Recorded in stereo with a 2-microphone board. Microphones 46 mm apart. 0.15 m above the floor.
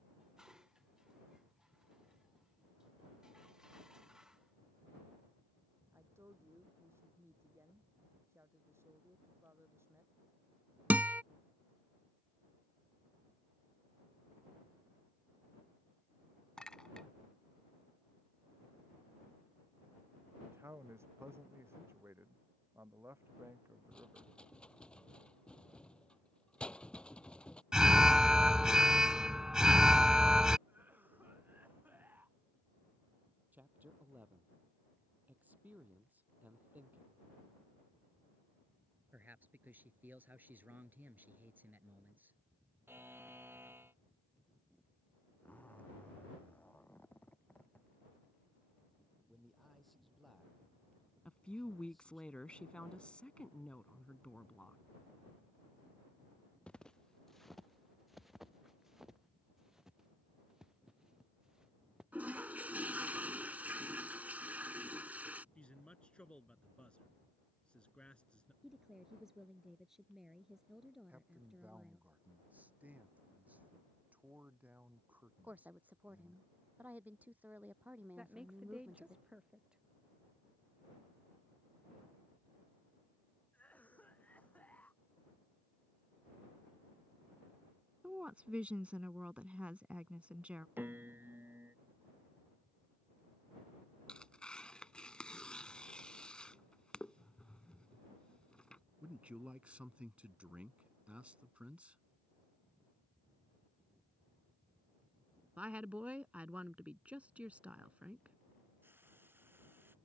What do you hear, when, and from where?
0.2 s dishes clattering: 15° right (ahead or behind)
5.9 s a woman speaking: 65° right (ahead or behind)
10.9 s a guitar: 35° right (ahead or behind)
16.6 s a clink: 15° left (ahead or behind)
20.4 s a man speaking: 70° right (ahead or behind)
23.9 s a rattle: 20° left (ahead or behind)
27.7 s an alarm: 15° right (ahead or behind)
30.7 s a cough: 40° right (ahead or behind)
33.5 s a man speaking: 40° right (ahead or behind)
39.1 s a man speaking: 45° right (ahead or behind)
42.9 s a buzzer: 55° right (ahead or behind)
45.4 s a zipper: 40° left (ahead or behind)
49.3 s a man speaking: 5° left (ahead or behind)
51.2 s a woman speaking: 25° left (ahead or behind)
56.7 s footsteps: 25° left (ahead or behind); by 62.0 s 15° right (ahead or behind)
62.1 s a toilet flushing: 35° right (ahead or behind)
65.5 s a man speaking: 25° left (ahead or behind)
68.6 s a woman speaking: 10° right (ahead or behind)
71.1 s a man speaking: 35° right (ahead or behind)
75.4 s a woman speaking: 40° right (ahead or behind)
78.2 s a woman speaking: 20° right (ahead or behind)
83.5 s a cough: 35° left (ahead or behind)
88.0 s a woman speaking: 30° right (ahead or behind)
90.8 s a piano: 50° right (ahead or behind)
94.1 s tearing paper: 20° left (ahead or behind)
99.0 s a man speaking: 30° right (ahead or behind)
105.6 s a woman speaking: 30° right (ahead or behind)
108.8 s frying: 50° right (ahead or behind)